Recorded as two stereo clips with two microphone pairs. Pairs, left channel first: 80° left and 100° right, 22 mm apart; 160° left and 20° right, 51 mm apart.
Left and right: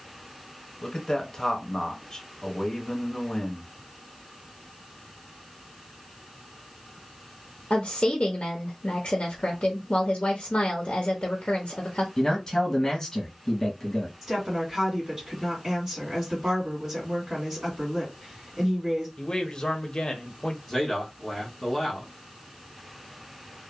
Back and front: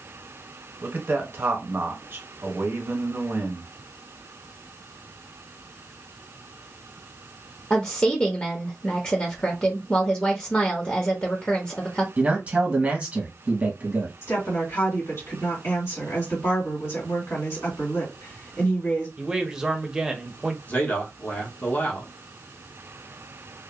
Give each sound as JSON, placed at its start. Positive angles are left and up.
{"t": 0.8, "sound": "a man speaking", "azimuth_deg": 10, "distance_m": 0.8}
{"t": 7.7, "sound": "a woman speaking", "azimuth_deg": 105, "distance_m": 0.6}
{"t": 12.2, "sound": "a man speaking", "azimuth_deg": 25, "distance_m": 1.1}
{"t": 14.2, "sound": "a woman speaking", "azimuth_deg": -175, "distance_m": 2.0}
{"t": 19.2, "sound": "a man speaking", "azimuth_deg": 50, "distance_m": 0.7}
{"t": 20.7, "sound": "a man speaking", "azimuth_deg": 170, "distance_m": 1.0}